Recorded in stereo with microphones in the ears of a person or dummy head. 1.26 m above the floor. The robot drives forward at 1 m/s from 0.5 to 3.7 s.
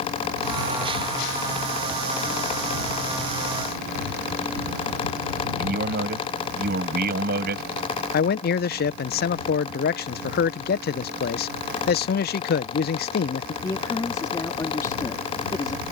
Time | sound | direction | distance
5.6 | a man speaking | 50° right (ahead or behind) | ?
8.1 | a man speaking | 40° left (ahead or behind) | ?
13.6 | a man speaking | 25° left (ahead or behind) | ?